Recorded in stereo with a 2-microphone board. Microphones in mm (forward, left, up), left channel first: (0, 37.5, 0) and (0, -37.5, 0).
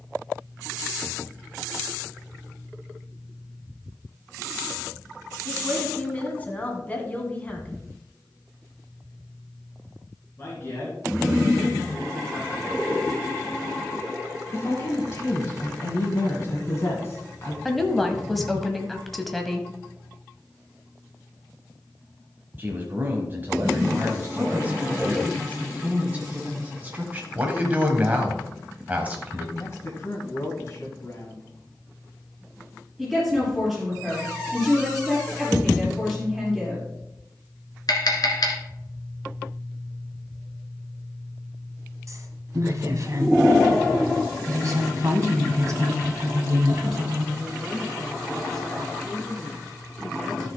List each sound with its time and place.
5.5 s a woman speaking: 20° left (ahead or behind), 2 m
10.4 s a man speaking: 35° left (ahead or behind), 3.5 m
14.5 s a woman speaking: 40° left (ahead or behind), 2.5 m
17.6 s a woman speaking: centre (ahead or behind), 1.1 m
22.6 s a man speaking: 30° right (ahead or behind), 1.2 m
24.4 s a woman speaking: 20° right (ahead or behind), 2.5 m
27.4 s a man speaking: 20° right (ahead or behind), 1.1 m
29.6 s a man speaking: 45° left (ahead or behind), 2 m
33.0 s a woman speaking: centre (ahead or behind), 5 m
37.9 s tapping: 65° left (ahead or behind), 1.8 m
42.1 s a woman speaking: 45° right (ahead or behind), 1.6 m
47.4 s a woman speaking: 5° left (ahead or behind), 2.5 m